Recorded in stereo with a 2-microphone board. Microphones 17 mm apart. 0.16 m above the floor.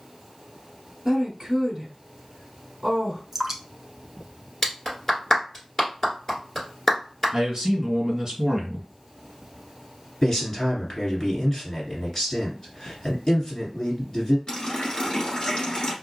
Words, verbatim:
that I could. Oh. I have seen the woman this morning. Space and time appear to be infinite in extent, and infinitely divi-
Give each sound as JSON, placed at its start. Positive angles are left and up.
{"t": 1.1, "sound": "a woman speaking", "side_deg": -20, "distance_m": 1.2}
{"t": 3.3, "sound": "dripping", "side_deg": -20, "distance_m": 0.7}
{"t": 4.6, "sound": "a clap", "side_deg": 15, "distance_m": 1.4}
{"t": 7.3, "sound": "a man speaking", "side_deg": -30, "distance_m": 1.9}
{"t": 10.2, "sound": "a man speaking", "side_deg": 25, "distance_m": 1.7}
{"t": 14.5, "sound": "a running tap", "side_deg": 50, "distance_m": 1.2}